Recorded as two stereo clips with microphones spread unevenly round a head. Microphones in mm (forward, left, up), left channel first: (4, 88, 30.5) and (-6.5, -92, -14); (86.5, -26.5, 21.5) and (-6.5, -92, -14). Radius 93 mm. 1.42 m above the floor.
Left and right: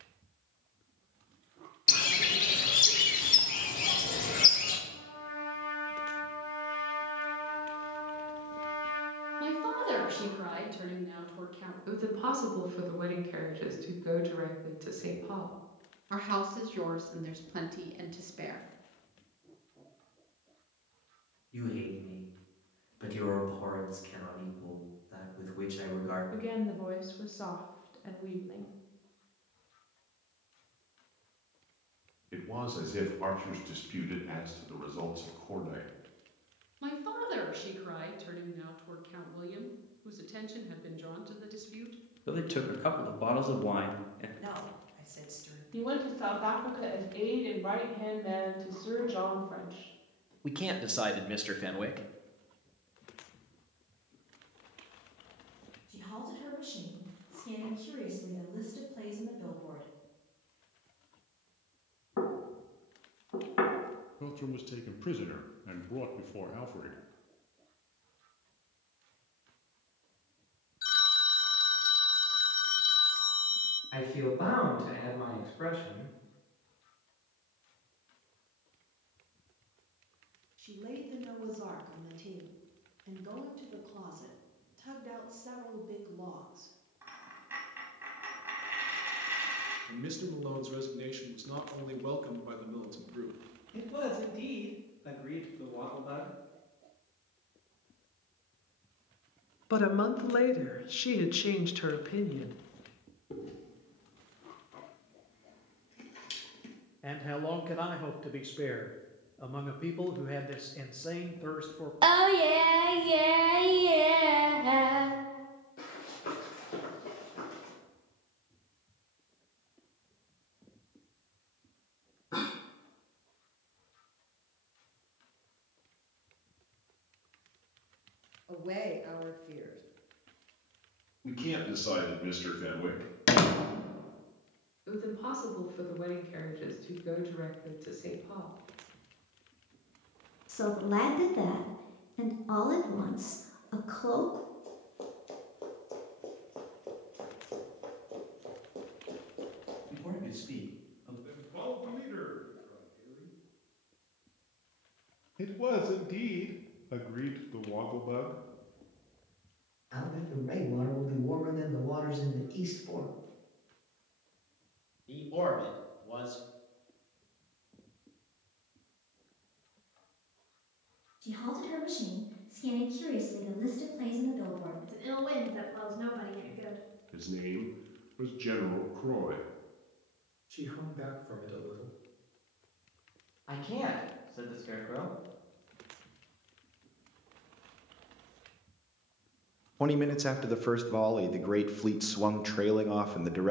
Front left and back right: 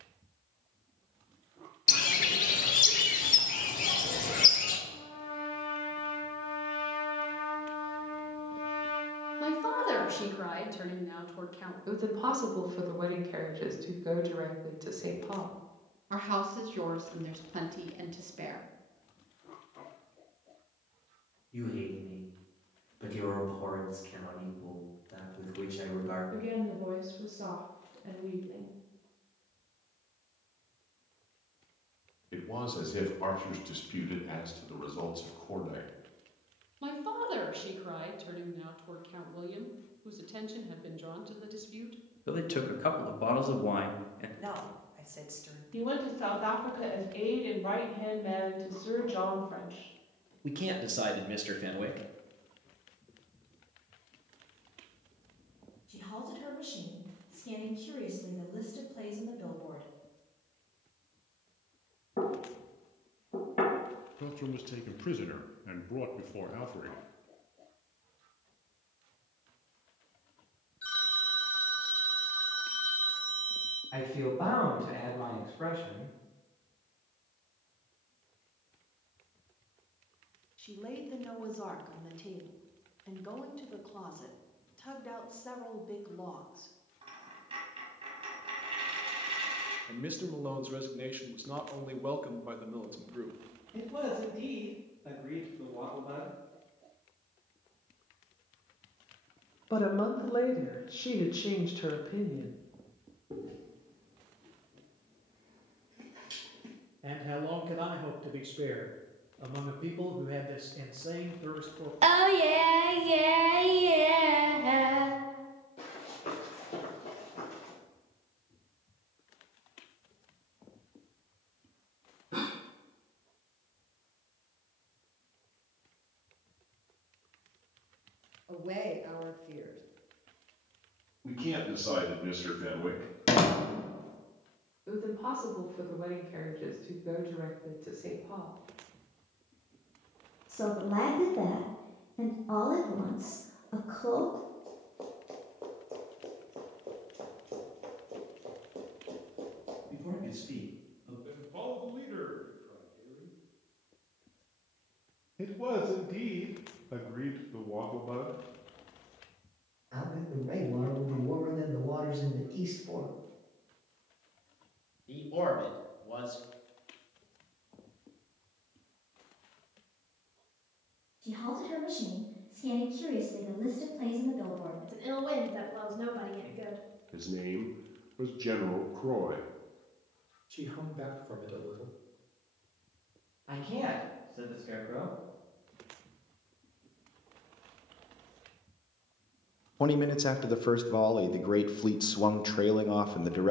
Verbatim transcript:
My father!" she cried, turning now toward Count. It was impossible for the wedding carriages to go directly to Saint Paul. Our house is yours, and there's plenty and to spare. You hate me, but your abhorrence cannot equal that with which I regard. Again the voice was soft and wheedling. It was as if archers disputed as to the results of courting. "My father!" she cried, turning now toward Count William, whose attention had been drawn to the dispute. Billy took a couple of bottles of wine and "No," I said sternly. "He went to South Africa as aide and right-hand man to Sir John French." "We can't decide in Mister Fenwick." She halted her machine, scanning curiously the list of plays on the billboard. Guthrum was taken prisoner and brought before Alfred. I feel bound to add my expression. She laid the Noah's Ark on the table, and going to the closet, tugged out several big logs. And Mister Malone's resignation was not only welcomed by the militant group. It was indeed, agreed the Wogglebug. But a month later, she had changed her opinion. And how long can I hope to be spared among a people who had this insane thirst for... Oh, yeah, yeah, yeah. Away our fears. We can't decide in Mister Fenwick. It was impossible for the wedding carriages to go directly to Saint Paul. So the lad did that, and all at once, a cloak Before I could speak, a... Then follow the leader, he cried gaily. It was indeed, agreed the Wogglebug. I'll bet the rainwater will be warmer than the waters in the East Fork. The orbit was... She halted her machine, scanning curiously the list of plays on the billboard. It's an ill wind that blows nobody any good. His name was General Croy. She hung back from it a little. I can't, said the Scarecrow. Twenty minutes after the first volley, the great fleet swung trailing off in the direction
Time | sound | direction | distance
1.9 | a bird | 35° left | 0.8 m
4.9 | a trumpet | 15° left | 3.5 m
9.4 | a woman speaking | 35° right | 2 m
11.9 | a woman speaking | 90° right | 1.7 m
16.1 | a woman speaking | 140° right | 1.1 m
21.5 | a man speaking | 85° left | 3 m
26.3 | a woman speaking | 170° left | 0.8 m
32.3 | a man speaking | 10° right | 2 m
36.8 | a woman speaking | 115° right | 1.3 m
42.3 | a man speaking | 30° left | 1.0 m
44.4 | a woman speaking | 75° right | 2 m
45.7 | a woman speaking | 15° left | 2.5 m
50.4 | a man speaking | 175° right | 0.7 m
55.9 | a woman speaking | 10° left | 2.5 m
62.2 | knocking | 85° left | 1.6 m
64.2 | a man speaking | 25° left | 0.6 m
70.8 | a phone ringing | 105° left | 0.6 m
73.9 | a man speaking | 115° left | 3.5 m
80.6 | a woman speaking | 45° right | 1.8 m
87.0 | a dropped coin | 175° left | 1.4 m
89.9 | a man speaking | 65° right | 1.1 m
93.7 | a man speaking | 120° left | 3 m
99.7 | a woman speaking | 110° left | 0.7 m
103.3 | chewing | 140° left | 1.4 m
107.0 | a man speaking | 175° left | 0.6 m
112.0 | singing | 165° right | 0.7 m
115.8 | running footsteps | 55° left | 3.5 m
122.3 | a cough | 160° left | 1.0 m
128.5 | a woman speaking | 140° right | 0.9 m
131.2 | a man speaking | 135° left | 2.5 m
133.3 | a door slam | 70° left | 1.1 m
134.9 | a woman speaking | 115° left | 3.5 m
140.5 | a woman speaking | 115° left | 0.7 m
144.3 | running footsteps | 105° left | 2.5 m
149.9 | a man speaking | 175° right | 3 m
151.2 | a man speaking | 120° right | 1.9 m
155.4 | a man speaking | 135° left | 0.6 m
159.9 | a man speaking | 140° left | 4 m
165.1 | a man speaking | 30° left | 1.7 m
171.2 | a woman speaking | 120° left | 3 m
174.8 | a woman speaking | 100° right | 1.8 m
177.1 | a man speaking | 85° right | 0.8 m
180.5 | a man speaking | 100° right | 3 m
183.5 | a man speaking | 155° left | 1.4 m
189.8 | a man speaking | 5° left | 0.5 m